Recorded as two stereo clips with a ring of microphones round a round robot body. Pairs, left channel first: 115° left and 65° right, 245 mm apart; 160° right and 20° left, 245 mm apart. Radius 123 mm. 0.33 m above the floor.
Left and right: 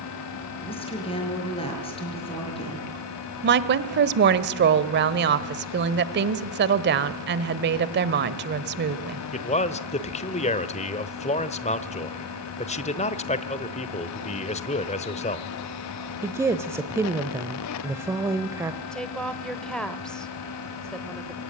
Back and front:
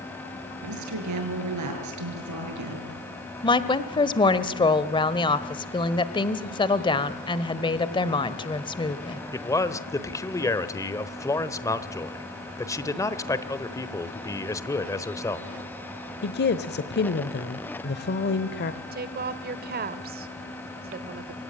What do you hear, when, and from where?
0.6 s a woman speaking: 45° left, 6.5 m
3.4 s a woman speaking: 95° right, 1.3 m
9.3 s a man speaking: 140° left, 1.1 m
16.2 s a woman speaking: 145° right, 1.0 m
18.9 s a woman speaking: 25° left, 1.4 m